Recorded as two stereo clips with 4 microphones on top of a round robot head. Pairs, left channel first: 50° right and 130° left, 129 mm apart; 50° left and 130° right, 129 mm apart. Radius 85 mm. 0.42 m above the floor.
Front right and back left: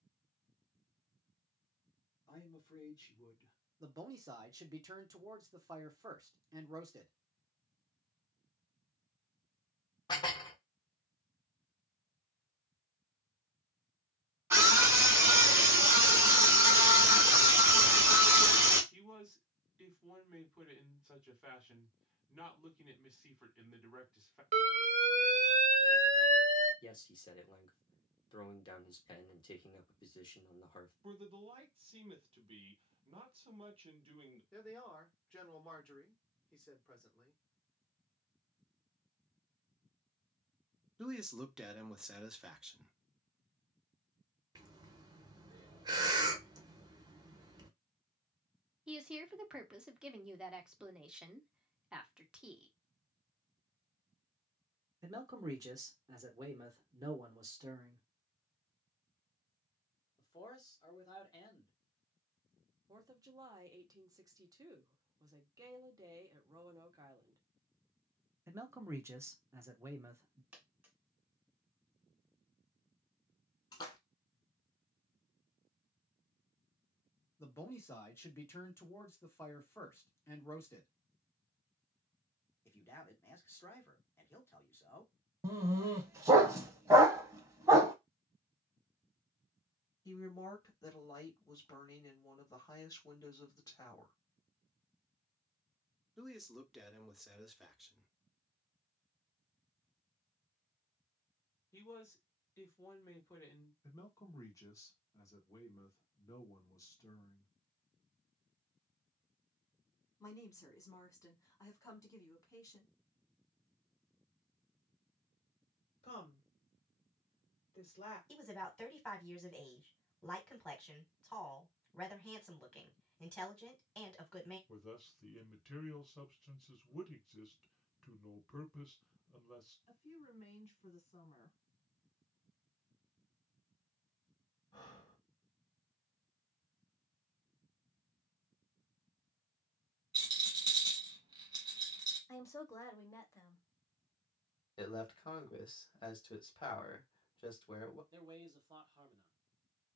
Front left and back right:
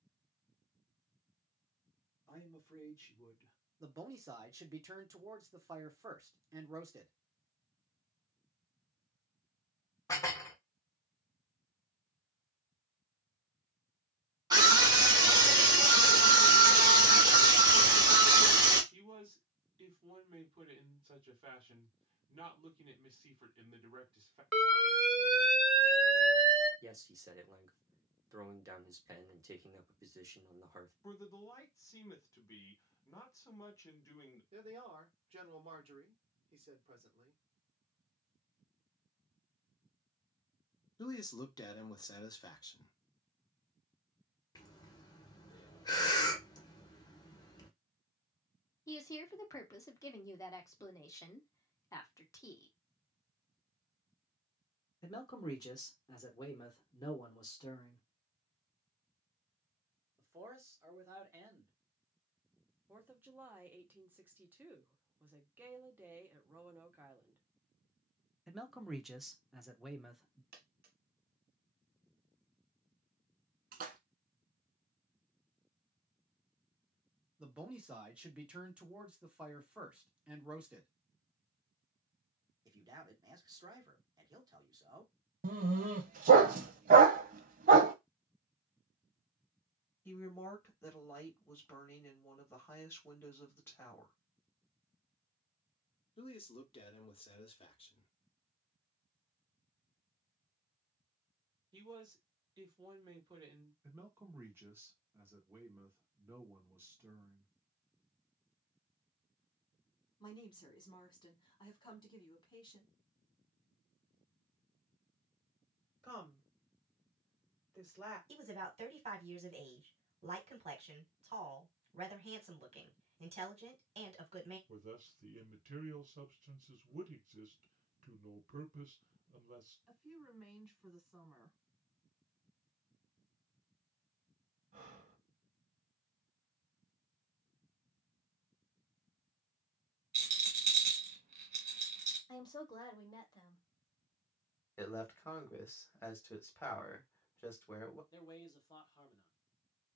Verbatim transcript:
I am afraid she would. The bony side should be turned towards the fire first and roasted. He was, if one may put it in such a fashion, not looking at Miss Seyffert in the directest fashion. Yes, he said at length, throwing down his pen and taking up a position on the hearth. For the delight seemeth to be, not so much in doing... There they are, General Marjorie, he said presently. Julius looked at him with satisfaction. He is here for the purpose of giving you that explanation after tea. At Melcombe Regis, as at Weymouth, no one was stirring. The forests are without end. Fourth of July, eighteen sixty-two, was a gala day at Roanoke Island. At Melcombe Regis, as at Weymouth, the bony side should be turned towards the fire first and roasted. If you doubt it, ask Stryver, and he'll tell you so. He remarked that a light was burning in one of the highest windows of the tower. Julius looked at him with satisfaction. He was, if one may put it in... At Melcombe Regis, as at Weymouth, no one was stirring. My name, sir, is Marston. I have come to give you a patient. Come. This lad. He was about thirty-five years of age, light complexion, tall, rather handsome looking, intelligent, and of good manners. For thus the immaterial substances would exist to no purpose unless... A few remained for the summer. I am so glad we met them. It left Congress, as to its power, just where it was. Their ways of thought harmonize.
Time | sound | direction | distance
2.3 | a man speaking | 10° right | 1.5 m
3.8 | a man speaking | 175° left | 1.0 m
10.1 | dishes clattering | 10° right | 1.0 m
14.5 | a scream | 170° right | 1.7 m
18.9 | a man speaking | 145° right | 1.7 m
24.5 | an alarm | 135° left | 1.2 m
26.8 | a man speaking | 80° right | 1.0 m
31.0 | a man speaking | 105° left | 1.2 m
34.5 | a man speaking | 130° right | 1.4 m
41.0 | a man speaking | 50° left | 0.9 m
44.5 | breathing | 90° left | 1.0 m
48.9 | a woman speaking | 55° left | 1.0 m
55.0 | a man speaking | 85° left | 1.0 m
60.2 | a man speaking | 80° right | 1.7 m
62.9 | a woman speaking | 165° left | 1.0 m
68.5 | a man speaking | 140° left | 0.8 m
70.5 | a dropped coin | 150° right | 1.2 m
73.7 | a splash | 110° right | 0.8 m
77.4 | a man speaking | 65° right | 1.3 m
82.7 | a man speaking | 105° right | 1.4 m
85.4 | a dog barking | 160° right | 0.6 m
90.0 | a woman speaking | 10° right | 1.5 m
96.2 | a man speaking | 40° left | 1.0 m
101.7 | a man speaking | 100° right | 1.6 m
103.8 | a man speaking | 75° right | 0.9 m
110.2 | a woman speaking | 10° left | 1.4 m
116.0 | a woman speaking | 50° right | 1.7 m
118.3 | a woman speaking | 130° right | 1.9 m
124.7 | a man speaking | 135° right | 1.6 m
129.9 | a woman speaking | 55° right | 1.9 m
134.7 | breathing | 110° right | 1.3 m
140.1 | a rattle | 170° right | 1.1 m
142.3 | a woman speaking | 10° left | 1.2 m
144.8 | a man speaking | 20° right | 1.3 m
148.1 | a man speaking | 90° left | 1.2 m